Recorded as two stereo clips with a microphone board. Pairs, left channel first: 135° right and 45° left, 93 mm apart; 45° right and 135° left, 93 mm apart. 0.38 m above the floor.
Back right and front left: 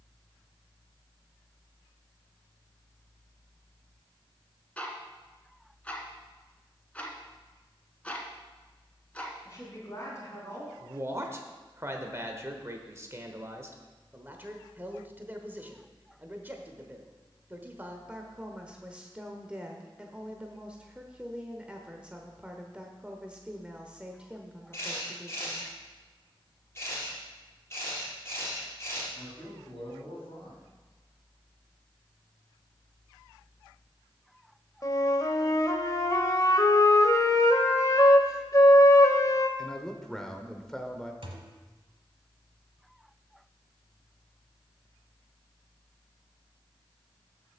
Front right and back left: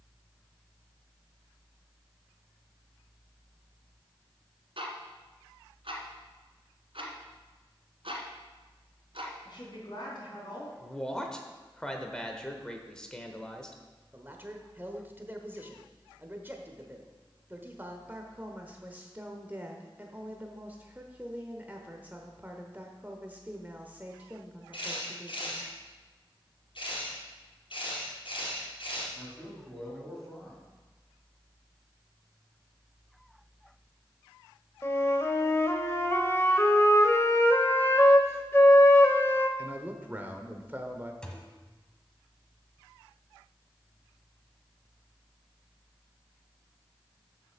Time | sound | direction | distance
4.8 | ticking | 150° left | 1.6 m
9.4 | a woman speaking | 80° right | 4 m
10.8 | a man speaking | 30° left | 1.0 m
14.1 | a man speaking | 90° left | 1.1 m
18.1 | a woman speaking | 100° left | 0.8 m
24.7 | a camera shutter | 75° right | 4 m
29.1 | a man speaking | 125° right | 4.5 m
34.8 | a flute | 100° right | 0.9 m
39.6 | a man speaking | 150° left | 0.9 m
41.2 | a thud | 35° left | 1.3 m